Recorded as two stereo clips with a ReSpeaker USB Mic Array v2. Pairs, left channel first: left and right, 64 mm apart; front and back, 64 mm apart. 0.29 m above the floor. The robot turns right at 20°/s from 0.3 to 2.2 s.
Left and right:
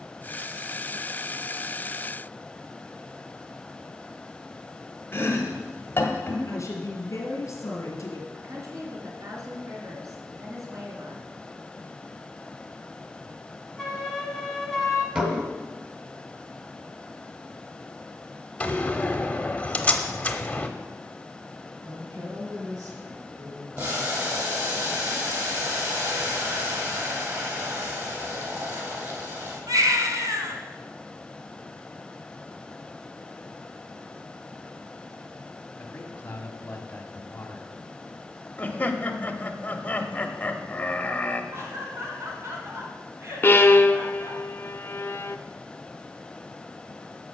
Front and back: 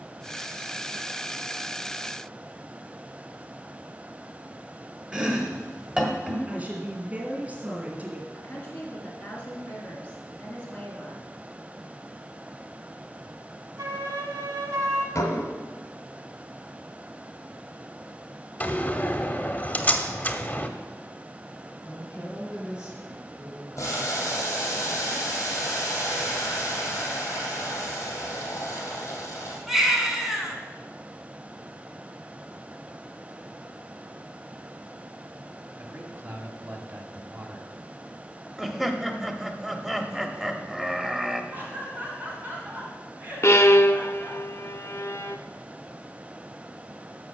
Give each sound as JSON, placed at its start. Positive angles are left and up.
{"t": 5.1, "sound": "chopping", "azimuth_deg": 120, "distance_m": 1.8}
{"t": 6.5, "sound": "a woman speaking", "azimuth_deg": 120, "distance_m": 2.5}
{"t": 8.3, "sound": "a woman speaking", "azimuth_deg": -65, "distance_m": 3.5}
{"t": 13.8, "sound": "a flute", "azimuth_deg": 170, "distance_m": 1.4}
{"t": 15.2, "sound": "dishes clattering", "azimuth_deg": -20, "distance_m": 1.6}
{"t": 18.6, "sound": "a door slam", "azimuth_deg": 40, "distance_m": 0.8}
{"t": 21.8, "sound": "a woman speaking", "azimuth_deg": -110, "distance_m": 4.5}
{"t": 23.8, "sound": "boiling", "azimuth_deg": -40, "distance_m": 3.5}
{"t": 29.7, "sound": "a baby crying", "azimuth_deg": -100, "distance_m": 1.6}
{"t": 35.8, "sound": "a man speaking", "azimuth_deg": 140, "distance_m": 1.8}
{"t": 38.6, "sound": "laughter", "azimuth_deg": 100, "distance_m": 1.0}
{"t": 41.5, "sound": "laughter", "azimuth_deg": -125, "distance_m": 3.5}
{"t": 43.4, "sound": "a violin", "azimuth_deg": 35, "distance_m": 0.6}